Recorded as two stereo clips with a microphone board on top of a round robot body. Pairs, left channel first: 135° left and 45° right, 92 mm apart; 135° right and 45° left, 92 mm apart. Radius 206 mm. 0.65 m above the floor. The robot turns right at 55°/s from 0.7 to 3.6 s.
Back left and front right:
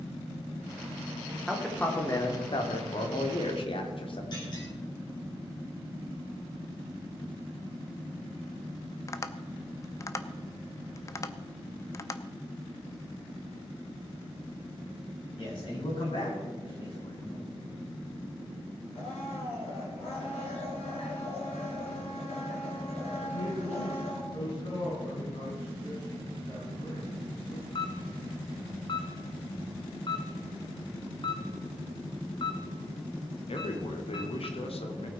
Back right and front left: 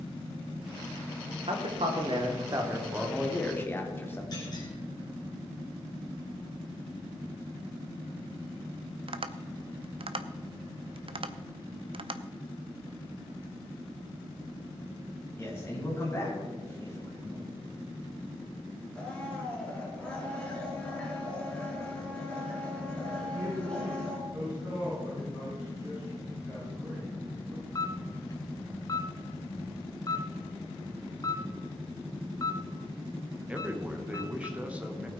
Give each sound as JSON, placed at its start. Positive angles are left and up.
{"t": 1.5, "sound": "a man speaking", "azimuth_deg": 40, "distance_m": 2.5}
{"t": 4.3, "sound": "a clunk", "azimuth_deg": 180, "distance_m": 4.0}
{"t": 9.1, "sound": "tapping", "azimuth_deg": 75, "distance_m": 0.6}
{"t": 15.4, "sound": "a man speaking", "azimuth_deg": 160, "distance_m": 6.5}
{"t": 18.9, "sound": "a blender", "azimuth_deg": 145, "distance_m": 3.0}
{"t": 23.2, "sound": "a man speaking", "azimuth_deg": 120, "distance_m": 7.5}
{"t": 27.8, "sound": "a camera shutter", "azimuth_deg": 175, "distance_m": 1.5}
{"t": 33.5, "sound": "a man speaking", "azimuth_deg": 125, "distance_m": 2.0}